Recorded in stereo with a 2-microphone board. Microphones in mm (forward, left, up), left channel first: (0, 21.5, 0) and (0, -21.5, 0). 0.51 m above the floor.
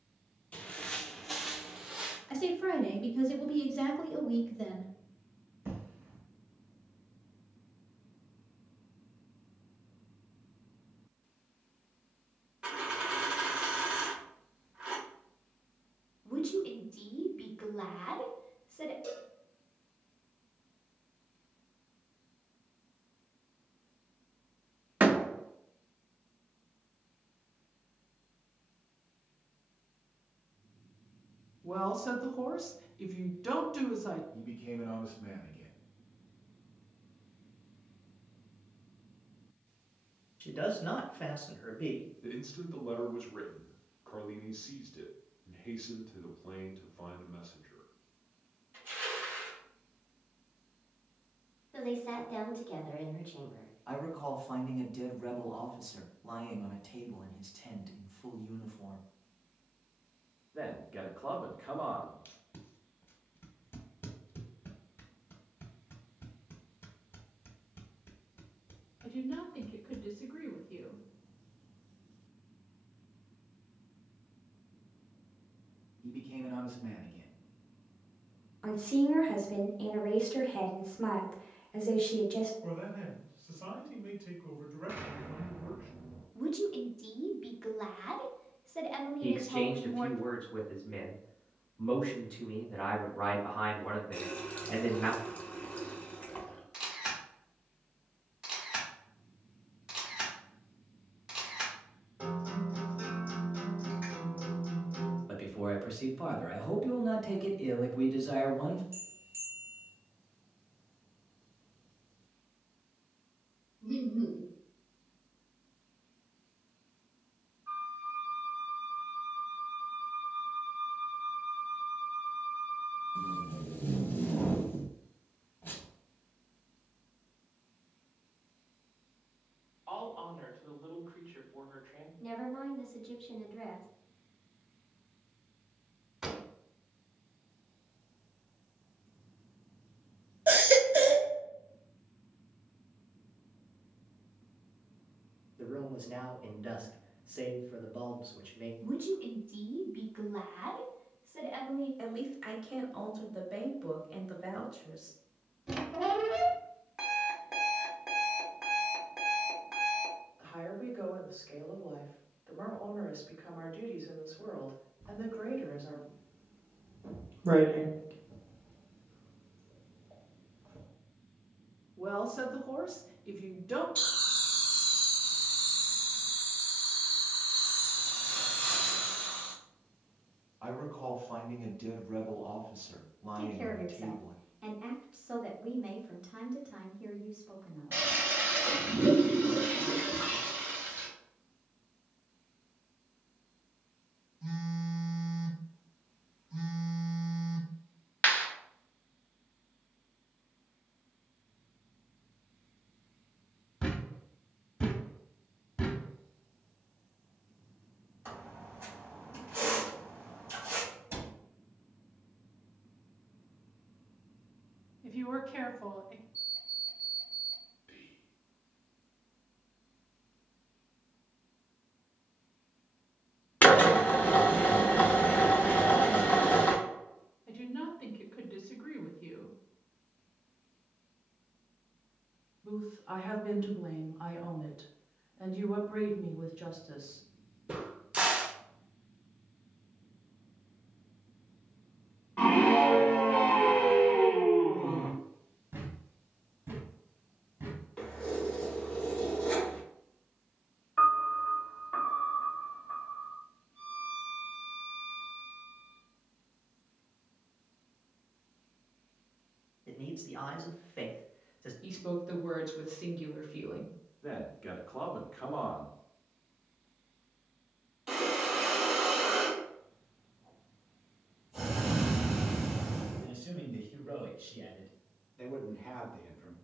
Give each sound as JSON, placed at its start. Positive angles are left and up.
{"t": 0.5, "sound": "footsteps", "side_deg": 30, "distance_m": 0.6}
{"t": 2.3, "sound": "a woman speaking", "side_deg": 10, "distance_m": 0.8}
{"t": 5.7, "sound": "an explosion", "side_deg": -65, "distance_m": 1.1}
{"t": 12.6, "sound": "a dropped coin", "side_deg": -25, "distance_m": 0.8}
{"t": 16.2, "sound": "a woman speaking", "side_deg": 20, "distance_m": 0.9}
{"t": 19.0, "sound": "a cowbell", "side_deg": 20, "distance_m": 1.5}
{"t": 25.0, "sound": "a door slam", "side_deg": -40, "distance_m": 0.6}
{"t": 31.6, "sound": "a woman speaking", "side_deg": 0, "distance_m": 0.7}
{"t": 34.3, "sound": "a man speaking", "side_deg": 30, "distance_m": 1.5}
{"t": 40.4, "sound": "a man speaking", "side_deg": 35, "distance_m": 0.8}
{"t": 42.2, "sound": "a man speaking", "side_deg": 15, "distance_m": 0.8}
{"t": 48.7, "sound": "crushing", "side_deg": -55, "distance_m": 1.8}
{"t": 51.7, "sound": "a woman speaking", "side_deg": 35, "distance_m": 1.4}
{"t": 53.9, "sound": "a man speaking", "side_deg": -5, "distance_m": 0.8}
{"t": 60.5, "sound": "a man speaking", "side_deg": -20, "distance_m": 0.7}
{"t": 62.2, "sound": "tape being pulled", "side_deg": 60, "distance_m": 0.6}
{"t": 69.0, "sound": "a woman speaking", "side_deg": 0, "distance_m": 1.0}
{"t": 76.0, "sound": "a man speaking", "side_deg": -25, "distance_m": 2.0}
{"t": 78.6, "sound": "a woman speaking", "side_deg": 20, "distance_m": 0.9}
{"t": 82.6, "sound": "a man speaking", "side_deg": -30, "distance_m": 1.6}
{"t": 84.9, "sound": "an explosion", "side_deg": -65, "distance_m": 0.9}
{"t": 86.3, "sound": "a woman speaking", "side_deg": 5, "distance_m": 0.7}
{"t": 89.2, "sound": "a man speaking", "side_deg": 20, "distance_m": 1.1}
{"t": 94.1, "sound": "a running tap", "side_deg": 30, "distance_m": 0.6}
{"t": 96.7, "sound": "a camera shutter", "side_deg": -15, "distance_m": 0.9}
{"t": 102.2, "sound": "a guitar", "side_deg": -35, "distance_m": 1.9}
{"t": 105.3, "sound": "a man speaking", "side_deg": -5, "distance_m": 1.0}
{"t": 108.9, "sound": "a bell", "side_deg": -80, "distance_m": 0.9}
{"t": 113.8, "sound": "laughter", "side_deg": 0, "distance_m": 1.1}
{"t": 117.7, "sound": "a flute", "side_deg": -65, "distance_m": 0.9}
{"t": 123.2, "sound": "tape being pulled", "side_deg": 50, "distance_m": 0.6}
{"t": 129.9, "sound": "a woman speaking", "side_deg": -45, "distance_m": 1.9}
{"t": 132.2, "sound": "a woman speaking", "side_deg": 10, "distance_m": 1.0}
{"t": 136.2, "sound": "a pop", "side_deg": -10, "distance_m": 0.6}
{"t": 140.5, "sound": "a baby crying", "side_deg": -50, "distance_m": 0.6}
{"t": 145.6, "sound": "a man speaking", "side_deg": -30, "distance_m": 0.8}
{"t": 148.8, "sound": "a woman speaking", "side_deg": -60, "distance_m": 1.2}
{"t": 152.0, "sound": "a woman speaking", "side_deg": -15, "distance_m": 0.9}
{"t": 155.7, "sound": "a squeak", "side_deg": -10, "distance_m": 0.5}
{"t": 157.0, "sound": "an alarm clock", "side_deg": -15, "distance_m": 0.7}
{"t": 160.4, "sound": "a woman speaking", "side_deg": -50, "distance_m": 1.7}
{"t": 165.0, "sound": "writing", "side_deg": -65, "distance_m": 0.9}
{"t": 172.0, "sound": "a woman speaking", "side_deg": -10, "distance_m": 0.7}
{"t": 173.9, "sound": "laughter", "side_deg": 30, "distance_m": 1.3}
{"t": 180.6, "sound": "a man speaking", "side_deg": -35, "distance_m": 0.9}
{"t": 183.3, "sound": "a woman speaking", "side_deg": -25, "distance_m": 0.9}
{"t": 187.9, "sound": "a toilet flushing", "side_deg": -60, "distance_m": 1.6}
{"t": 194.4, "sound": "a phone buzzing", "side_deg": -15, "distance_m": 0.7}
{"t": 198.2, "sound": "a clap", "side_deg": 40, "distance_m": 1.2}
{"t": 203.8, "sound": "a thud", "side_deg": 20, "distance_m": 0.6}
{"t": 208.2, "sound": "a squeak", "side_deg": -60, "distance_m": 1.8}
{"t": 211.1, "sound": "a cupboard door", "side_deg": -85, "distance_m": 1.0}
{"t": 215.0, "sound": "a woman speaking", "side_deg": 5, "distance_m": 0.7}
{"t": 216.3, "sound": "an alarm clock", "side_deg": -40, "distance_m": 1.3}
{"t": 217.9, "sound": "whispering", "side_deg": 50, "distance_m": 1.4}
{"t": 223.6, "sound": "a drill", "side_deg": 40, "distance_m": 0.7}
{"t": 227.5, "sound": "a woman speaking", "side_deg": 25, "distance_m": 0.8}
{"t": 232.6, "sound": "a woman speaking", "side_deg": -25, "distance_m": 1.1}
{"t": 237.7, "sound": "a crack", "side_deg": -30, "distance_m": 0.7}
{"t": 242.4, "sound": "a scream", "side_deg": 30, "distance_m": 0.8}
{"t": 245.7, "sound": "a thud", "side_deg": -65, "distance_m": 0.7}
{"t": 248.0, "sound": "keys jangling", "side_deg": 20, "distance_m": 0.7}
{"t": 251.0, "sound": "a piano", "side_deg": 30, "distance_m": 1.0}
{"t": 253.8, "sound": "a violin", "side_deg": -30, "distance_m": 1.7}
{"t": 259.9, "sound": "a man speaking", "side_deg": 30, "distance_m": 1.0}
{"t": 261.8, "sound": "a woman speaking", "side_deg": -10, "distance_m": 1.1}
{"t": 264.2, "sound": "a man speaking", "side_deg": 10, "distance_m": 1.0}
{"t": 268.1, "sound": "breathing", "side_deg": -15, "distance_m": 2.0}
{"t": 273.2, "sound": "a man speaking", "side_deg": -40, "distance_m": 1.8}
{"t": 275.4, "sound": "a man speaking", "side_deg": 15, "distance_m": 1.4}